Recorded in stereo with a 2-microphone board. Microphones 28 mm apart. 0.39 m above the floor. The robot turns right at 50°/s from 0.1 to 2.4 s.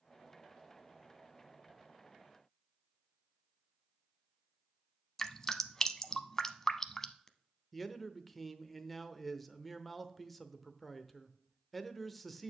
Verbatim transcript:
The editor became and now is a mere mouthpiece of the proprietor. Editors succeed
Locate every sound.
5.2 s dripping: 20° left (ahead or behind), 0.6 m
7.7 s a man speaking: centre (ahead or behind), 0.8 m